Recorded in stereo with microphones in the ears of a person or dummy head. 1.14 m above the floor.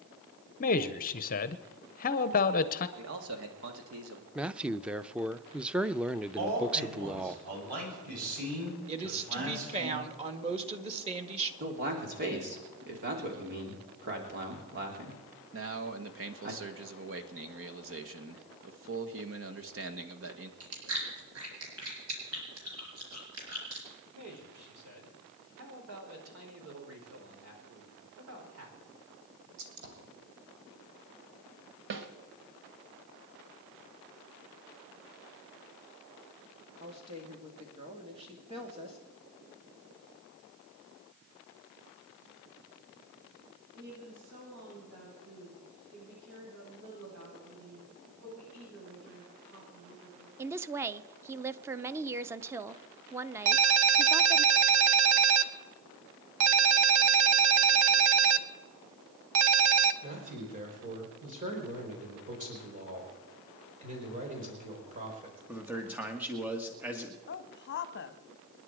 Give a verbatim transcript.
"Major," she said, "how about a time?" We also had quantities of. Matthew, therefore, was very learned in the All books of the law. A life is seen. It is to be found on most of the sandy shores. Don't laugh his face, if that's what you mean, cried Blount, laughing. Now, in the painful I... surges of awakening realization, the full human understanding of that. In- Major, she said, how about a tiny little refilling after we about half? I'll stay here with the girl, and if she fails us, we've been so long without food. If we cared a little about eating, but we easily drink coffee. In this way, he lived for many years until, one night, he thought that he... Matthew, therefore, was very learned in the books of the law, and in the writings of the old prophet. For the third time she was, as... Oh, Papa,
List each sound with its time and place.
0.6 s a man speaking: 40° left (ahead or behind), 0.9 m
3.0 s a man speaking: 70° right (ahead or behind), 1.7 m
4.3 s a man speaking: 10° right (ahead or behind), 0.5 m
6.4 s a man speaking: 55° right (ahead or behind), 8.5 m
8.9 s a woman speaking: 35° right (ahead or behind), 1.9 m
11.6 s a man speaking: 50° right (ahead or behind), 3.5 m
15.5 s a man speaking: 65° right (ahead or behind), 1.6 m
20.6 s chewing: 80° right, 5 m
24.1 s a man speaking: 70° right (ahead or behind), 4.5 m
29.6 s a gunshot: 65° right (ahead or behind), 3 m
31.9 s a snare drum: 60° right (ahead or behind), 1.6 m
36.8 s a woman speaking: 30° right (ahead or behind), 2.5 m
43.7 s a woman speaking: 85° right, 8.5 m
50.4 s a woman speaking: 15° right (ahead or behind), 0.6 m
53.5 s a ringtone: 70° right (ahead or behind), 0.7 m
60.0 s a man speaking: 40° right (ahead or behind), 4 m
65.5 s a man speaking: 10° right (ahead or behind), 1.7 m
67.3 s a woman speaking: 55° left (ahead or behind), 1.2 m